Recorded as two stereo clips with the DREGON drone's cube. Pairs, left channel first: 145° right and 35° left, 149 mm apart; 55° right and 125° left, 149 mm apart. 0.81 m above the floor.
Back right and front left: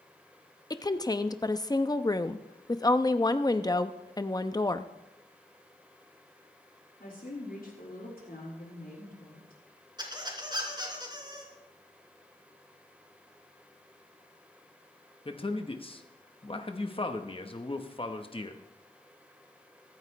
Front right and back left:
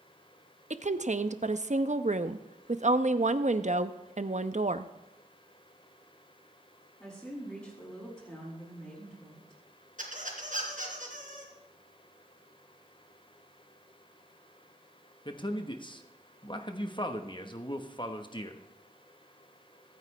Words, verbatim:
It contained but a single room, with only one window and one door. I soon reached a little town with a maiden port. Yet tell me this, why have you followed me as a wolf follows deer?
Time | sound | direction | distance
0.7 | a woman speaking | 155° left | 0.7 m
7.0 | a woman speaking | 140° right | 7 m
10.0 | a squeak | 95° left | 3 m
15.2 | a man speaking | 105° right | 1.1 m